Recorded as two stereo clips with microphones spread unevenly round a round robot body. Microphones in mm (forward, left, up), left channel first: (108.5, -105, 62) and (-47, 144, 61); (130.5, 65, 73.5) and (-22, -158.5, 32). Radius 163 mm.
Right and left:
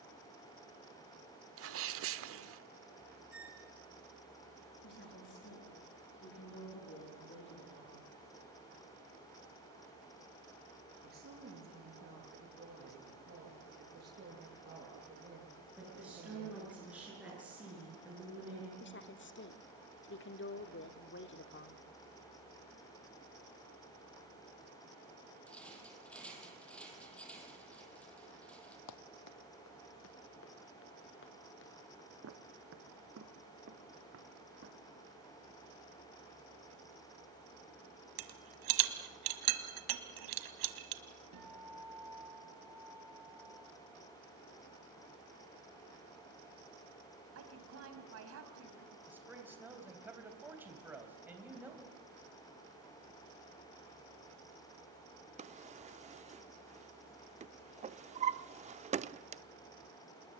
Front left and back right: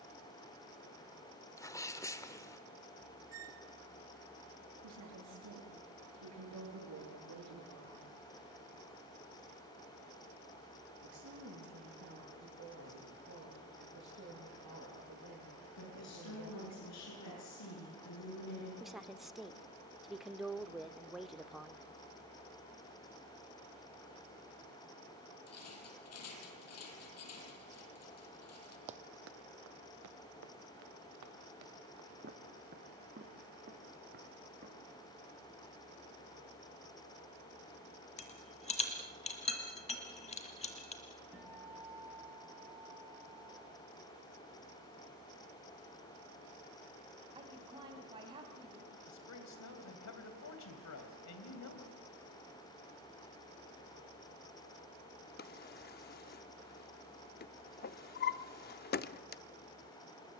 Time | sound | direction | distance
1.6 | a sneeze | 140° left | 1.0 m
3.3 | a squeak | 150° right | 2 m
4.8 | a woman speaking | 110° right | 9 m
11.0 | a woman speaking | straight behind | 7 m
15.8 | a woman speaking | 35° left | 8.5 m
18.8 | a woman speaking | 45° right | 1.1 m
25.5 | a rattle | 30° left | 4 m
28.9 | running footsteps | 55° right | 0.6 m
32.2 | footsteps | 170° left | 1.9 m
38.2 | a rattle | 125° left | 1.6 m
41.3 | a guitar | 150° left | 4 m
47.4 | a woman speaking | 165° left | 3 m
49.1 | a man speaking | 40° left | 3.5 m
55.4 | a drawer | 85° left | 0.6 m